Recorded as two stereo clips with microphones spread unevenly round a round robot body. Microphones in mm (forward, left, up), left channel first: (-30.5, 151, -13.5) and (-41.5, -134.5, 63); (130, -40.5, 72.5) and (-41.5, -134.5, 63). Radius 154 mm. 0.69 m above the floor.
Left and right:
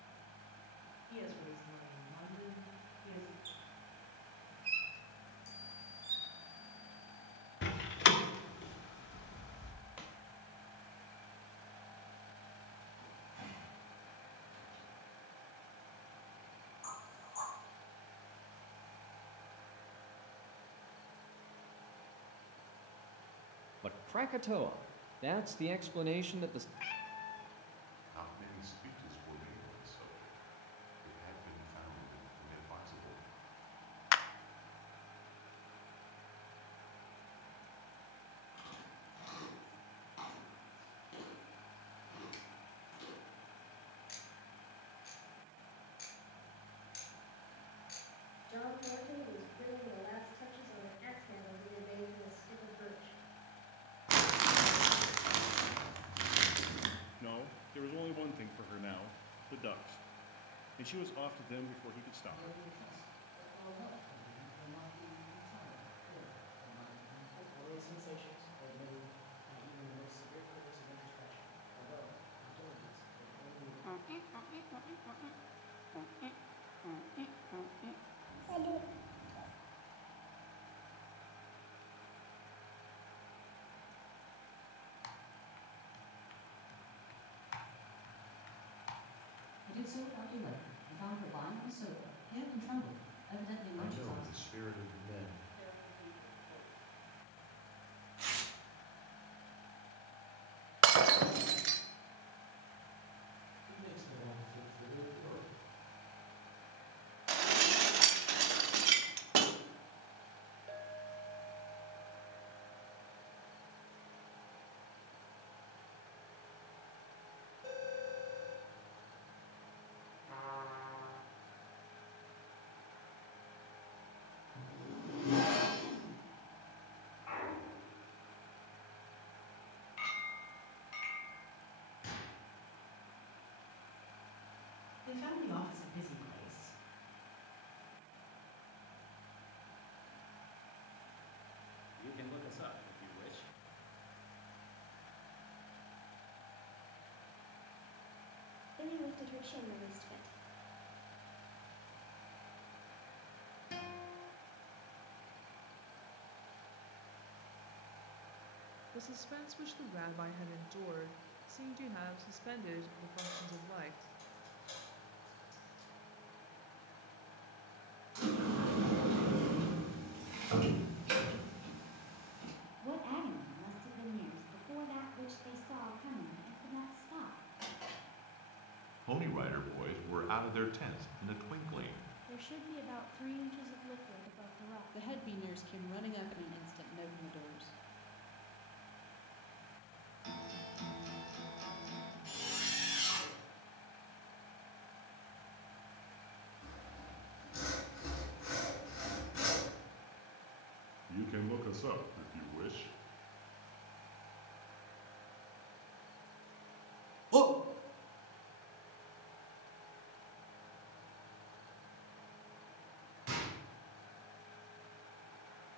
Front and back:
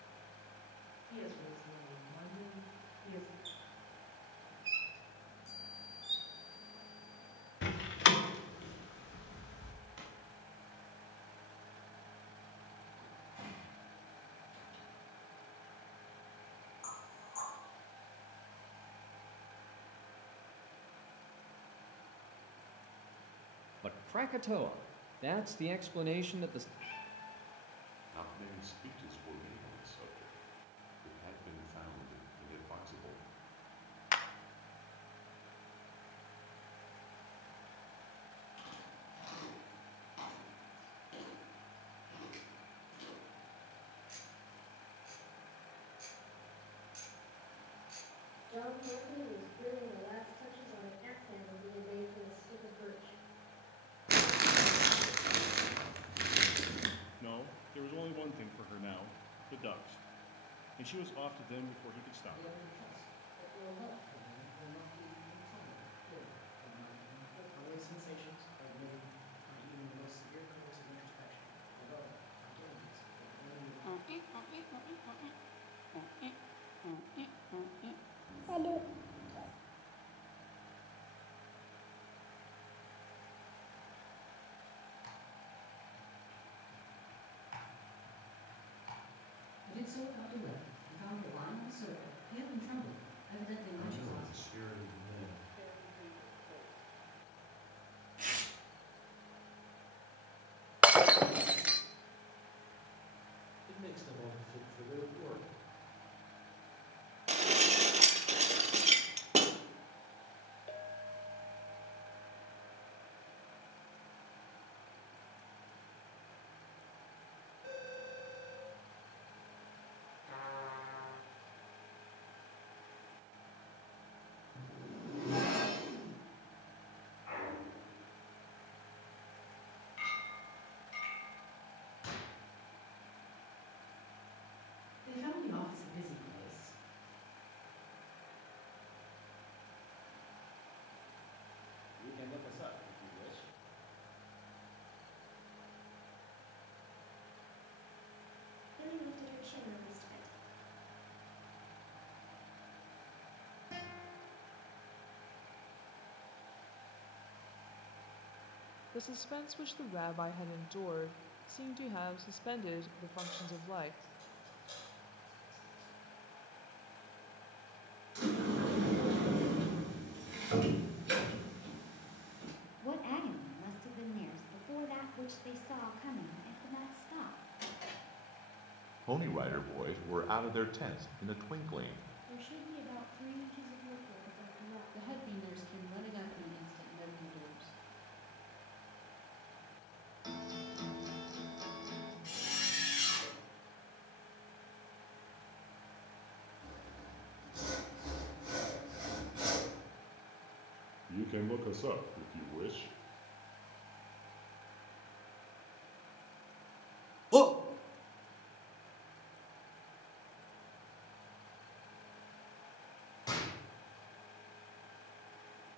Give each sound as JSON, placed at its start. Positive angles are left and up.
{"t": 1.1, "sound": "a woman speaking", "azimuth_deg": 65, "distance_m": 2.5}
{"t": 3.5, "sound": "a squeak", "azimuth_deg": -130, "distance_m": 1.5}
{"t": 5.2, "sound": "a chime", "azimuth_deg": 95, "distance_m": 3.0}
{"t": 7.6, "sound": "a door slam", "azimuth_deg": 50, "distance_m": 1.3}
{"t": 10.0, "sound": "a pop", "azimuth_deg": 180, "distance_m": 2.5}
{"t": 13.0, "sound": "a cupboard door", "azimuth_deg": -90, "distance_m": 4.5}
{"t": 16.8, "sound": "knocking", "azimuth_deg": 30, "distance_m": 3.5}
{"t": 23.8, "sound": "a man speaking", "azimuth_deg": -165, "distance_m": 0.6}
{"t": 26.8, "sound": "a cat meowing", "azimuth_deg": 95, "distance_m": 0.8}
{"t": 28.1, "sound": "a man speaking", "azimuth_deg": -95, "distance_m": 2.0}
{"t": 34.1, "sound": "a clap", "azimuth_deg": 75, "distance_m": 0.5}
{"t": 38.5, "sound": "chewing", "azimuth_deg": 30, "distance_m": 4.0}
{"t": 42.3, "sound": "a finger snap", "azimuth_deg": 155, "distance_m": 2.0}
{"t": 44.1, "sound": "ticking", "azimuth_deg": 150, "distance_m": 2.5}
{"t": 48.5, "sound": "a woman speaking", "azimuth_deg": 140, "distance_m": 3.5}
{"t": 54.1, "sound": "crumpling", "azimuth_deg": -115, "distance_m": 1.3}
{"t": 57.2, "sound": "a man speaking", "azimuth_deg": 70, "distance_m": 0.6}
{"t": 62.3, "sound": "a man speaking", "azimuth_deg": 100, "distance_m": 5.0}
{"t": 67.5, "sound": "a man speaking", "azimuth_deg": 25, "distance_m": 2.5}
{"t": 73.8, "sound": "a squeak", "azimuth_deg": 45, "distance_m": 0.5}
{"t": 78.3, "sound": "a child speaking", "azimuth_deg": -70, "distance_m": 0.9}
{"t": 85.0, "sound": "typing on a keyboard", "azimuth_deg": 145, "distance_m": 1.3}
{"t": 89.7, "sound": "a man speaking", "azimuth_deg": 70, "distance_m": 5.0}
{"t": 93.8, "sound": "a man speaking", "azimuth_deg": 180, "distance_m": 2.5}
{"t": 95.6, "sound": "tearing paper", "azimuth_deg": -110, "distance_m": 1.6}
{"t": 100.8, "sound": "breaking glass", "azimuth_deg": -65, "distance_m": 0.7}
{"t": 103.7, "sound": "a man speaking", "azimuth_deg": -65, "distance_m": 3.5}
{"t": 107.3, "sound": "dishes clattering", "azimuth_deg": -95, "distance_m": 1.1}
{"t": 110.7, "sound": "a clink", "azimuth_deg": -25, "distance_m": 1.6}
{"t": 117.6, "sound": "a phone ringing", "azimuth_deg": 165, "distance_m": 3.5}
{"t": 120.3, "sound": "a trumpet", "azimuth_deg": 0, "distance_m": 2.0}
{"t": 124.5, "sound": "a zipper", "azimuth_deg": 110, "distance_m": 3.0}
{"t": 127.3, "sound": "a clunk", "azimuth_deg": 65, "distance_m": 4.5}
{"t": 130.0, "sound": "a clink", "azimuth_deg": 65, "distance_m": 3.0}
{"t": 132.0, "sound": "a gunshot", "azimuth_deg": 20, "distance_m": 2.0}
{"t": 135.1, "sound": "a woman speaking", "azimuth_deg": 75, "distance_m": 3.5}
{"t": 142.0, "sound": "a man speaking", "azimuth_deg": 95, "distance_m": 1.6}
{"t": 148.8, "sound": "a woman speaking", "azimuth_deg": -170, "distance_m": 2.0}
{"t": 153.7, "sound": "a guitar", "azimuth_deg": 135, "distance_m": 1.9}
{"t": 158.9, "sound": "a woman speaking", "azimuth_deg": -30, "distance_m": 0.6}
{"t": 162.9, "sound": "a dropped coin", "azimuth_deg": 80, "distance_m": 5.0}
{"t": 168.2, "sound": "a sliding door", "azimuth_deg": -125, "distance_m": 2.5}
{"t": 172.8, "sound": "a woman speaking", "azimuth_deg": -15, "distance_m": 1.6}
{"t": 177.6, "sound": "a drawer", "azimuth_deg": 0, "distance_m": 4.5}
{"t": 179.1, "sound": "a man speaking", "azimuth_deg": -95, "distance_m": 1.2}
{"t": 182.3, "sound": "a woman speaking", "azimuth_deg": 165, "distance_m": 1.6}
{"t": 184.9, "sound": "a woman speaking", "azimuth_deg": 145, "distance_m": 1.2}
{"t": 190.2, "sound": "a guitar", "azimuth_deg": -80, "distance_m": 2.0}
{"t": 192.2, "sound": "a zipper", "azimuth_deg": 15, "distance_m": 5.5}
{"t": 196.6, "sound": "sawing", "azimuth_deg": 135, "distance_m": 3.0}
{"t": 201.1, "sound": "a man speaking", "azimuth_deg": -115, "distance_m": 1.1}
{"t": 207.3, "sound": "a shout", "azimuth_deg": -65, "distance_m": 1.1}
{"t": 213.3, "sound": "a gunshot", "azimuth_deg": -40, "distance_m": 3.5}